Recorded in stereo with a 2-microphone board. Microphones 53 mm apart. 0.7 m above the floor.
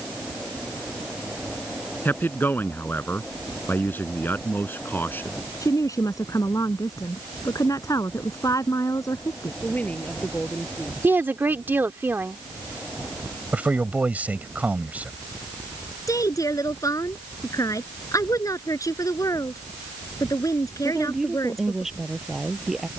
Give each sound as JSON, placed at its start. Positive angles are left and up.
{"t": 2.0, "sound": "a man speaking", "side_deg": 40}
{"t": 5.6, "sound": "a woman speaking", "side_deg": 85}
{"t": 9.6, "sound": "a woman speaking", "side_deg": 25}
{"t": 11.0, "sound": "a woman speaking", "side_deg": -35}
{"t": 13.5, "sound": "a man speaking", "side_deg": -25}
{"t": 16.1, "sound": "a woman speaking", "side_deg": 85}
{"t": 20.8, "sound": "a woman speaking", "side_deg": -10}